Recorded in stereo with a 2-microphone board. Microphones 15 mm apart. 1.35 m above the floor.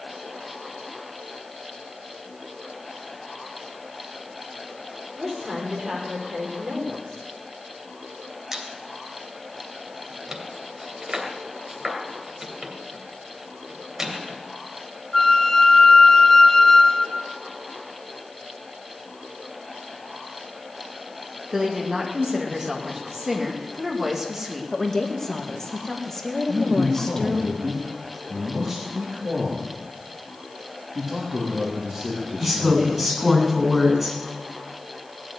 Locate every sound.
5.2 s a woman speaking: 85° right, 4 m
8.5 s a squeak: 25° right (ahead or behind), 2.5 m
15.1 s a flute: 30° left (ahead or behind), 1.5 m
21.5 s a woman speaking: 35° right (ahead or behind), 2.5 m
24.7 s a woman speaking: 15° left (ahead or behind), 2 m
26.5 s a man speaking: 25° right (ahead or behind), 3 m
32.4 s a woman speaking: 20° right (ahead or behind), 8 m